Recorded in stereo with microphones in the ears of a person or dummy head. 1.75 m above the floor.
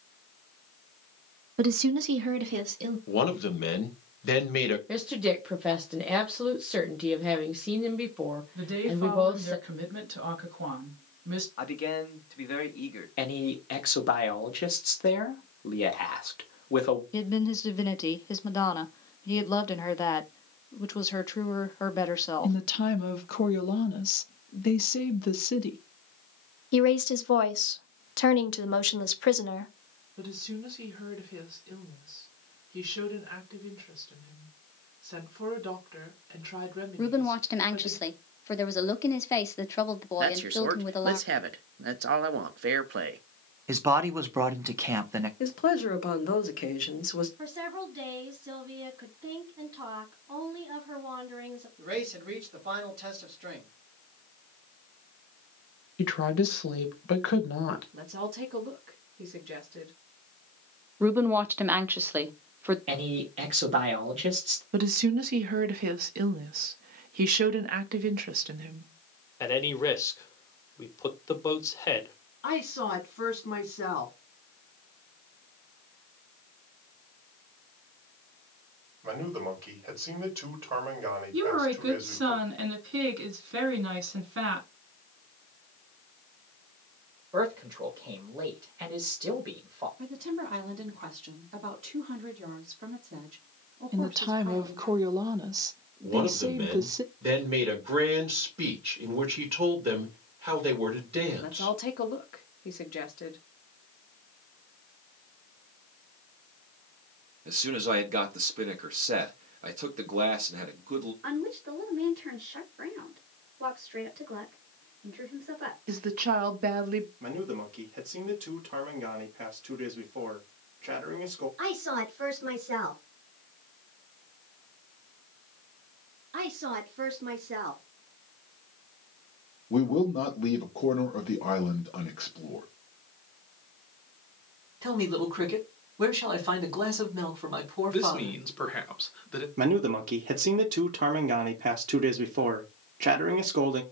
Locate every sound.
1.6 s a woman speaking: 50° right (ahead or behind), 0.5 m; by 3.0 s 55° right (ahead or behind), 0.9 m
3.1 s a man speaking: 65° left (ahead or behind), 1.0 m
4.9 s a woman speaking: 5° right (ahead or behind), 0.7 m
8.6 s a woman speaking: 80° right, 1.5 m
11.6 s a man speaking: 50° left (ahead or behind), 1.0 m
13.2 s a man speaking: 60° left (ahead or behind), 1.1 m
17.1 s a woman speaking: 20° left (ahead or behind), 0.6 m
22.4 s a woman speaking: 60° left (ahead or behind), 0.6 m
26.7 s a woman speaking: 80° left, 0.7 m
30.2 s a woman speaking: 25° right (ahead or behind), 3 m
37.0 s a woman speaking: 20° left (ahead or behind), 0.7 m
40.2 s a man speaking: 65° right (ahead or behind), 0.6 m
43.7 s a man speaking: 15° right (ahead or behind), 0.6 m
45.4 s a woman speaking: 55° left (ahead or behind), 1.0 m
47.4 s a woman speaking: 25° right (ahead or behind), 2.5 m
51.8 s a man speaking: 50° right (ahead or behind), 2.5 m
56.0 s a woman speaking: 80° left, 1.0 m
57.9 s a woman speaking: 70° right (ahead or behind), 2 m
61.0 s a woman speaking: 10° right (ahead or behind), 0.5 m
62.9 s a man speaking: 40° right (ahead or behind), 1.5 m
64.7 s a woman speaking: 60° right (ahead or behind), 0.6 m
69.4 s a man speaking: 20° left (ahead or behind), 0.9 m
72.4 s a woman speaking: 70° left (ahead or behind), 1.5 m
79.0 s a man speaking: 30° right (ahead or behind), 3 m
81.3 s a woman speaking: 80° right, 1.8 m
87.3 s a man speaking: 25° right (ahead or behind), 2 m
90.0 s a woman speaking: 45° right (ahead or behind), 2 m
93.9 s a woman speaking: 20° right (ahead or behind), 0.6 m
96.0 s a man speaking: 30° right (ahead or behind), 2.5 m
101.4 s a woman speaking: 55° left (ahead or behind), 1.0 m
107.5 s a man speaking: 45° right (ahead or behind), 1.1 m
111.2 s a woman speaking: 65° right (ahead or behind), 1.9 m
115.9 s a woman speaking: 60° right (ahead or behind), 0.6 m
117.2 s a man speaking: 40° right (ahead or behind), 2 m
121.6 s a woman speaking: 75° right (ahead or behind), 2.0 m
126.3 s a woman speaking: 60° right (ahead or behind), 0.7 m
129.7 s a man speaking: 40° left (ahead or behind), 0.7 m
134.8 s a man speaking: 25° right (ahead or behind), 2.5 m
137.9 s a man speaking: 10° left (ahead or behind), 1.4 m
139.6 s a man speaking: 60° right (ahead or behind), 0.7 m